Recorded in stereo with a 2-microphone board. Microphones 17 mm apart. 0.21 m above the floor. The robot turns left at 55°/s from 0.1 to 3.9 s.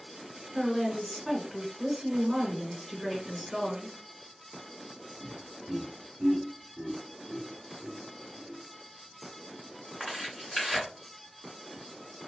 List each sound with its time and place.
0.5 s a woman speaking: 15° left, 1.8 m; by 4.0 s 170° right, 1.8 m
5.2 s laughter: 10° right (ahead or behind), 1.4 m
10.0 s tearing paper: 10° right (ahead or behind), 1.7 m